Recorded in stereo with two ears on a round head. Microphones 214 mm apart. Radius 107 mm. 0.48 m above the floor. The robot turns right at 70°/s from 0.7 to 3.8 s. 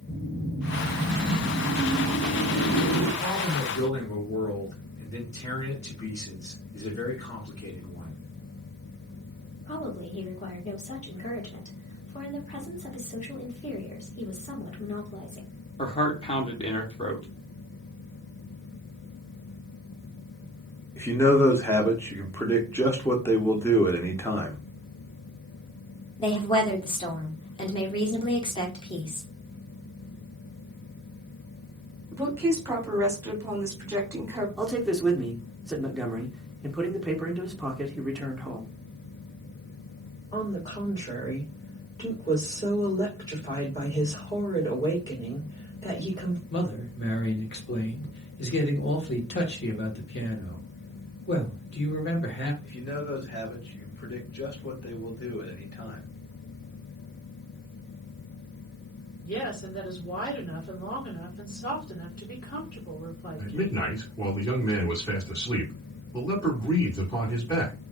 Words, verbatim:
The problem of building a world and then tearing it to pieces is a very complicated one. Probably he required no such encouragement, for in the presence of his social inferiors he was somewhat monopolizing. Her heart pounded in her throat. If you know those habits, you can predict just what they will do at any time. They have weathered the storm, and may reasonably expect peace. Will peace proper rested upon this projecting curve? I'll take this with me, said Montgomery, and putting the paper into his pocket, he returned home. On the contrary, Duke was so electrified by his horrid awakening that he com- Mother, Marion explained, is getting awfully touchy about the piano. Well, do you remember half? If you know those habits, you can predict just what they will do at any time. Yes, and that is wide enough and long enough and soft enough to be comfortable, replied At midnight, while the young man was fast asleep, the leopard breathed upon his back.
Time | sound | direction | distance
0.1 | a whoosh | 20° right | 1.5 m
3.2 | a man speaking | 40° left | 1.2 m
9.7 | a woman speaking | 30° left (ahead or behind) | 1.1 m
15.8 | a man speaking | 25° left (ahead or behind) | 0.8 m
21.0 | a man speaking | 10° left (ahead or behind) | 0.7 m
26.2 | a woman speaking | 20° left (ahead or behind) | 0.9 m
32.1 | a woman speaking | 10° right (ahead or behind) | 1.2 m
34.6 | a man speaking | centre (ahead or behind) | 0.7 m
40.3 | a woman speaking | 15° left (ahead or behind) | 2 m
46.5 | a man speaking | 45° left (ahead or behind) | 1.0 m
52.6 | a man speaking | 45° left (ahead or behind) | 1.2 m
59.2 | a woman speaking | 40° left (ahead or behind) | 1.6 m
63.4 | a man speaking | 15° left (ahead or behind) | 1.5 m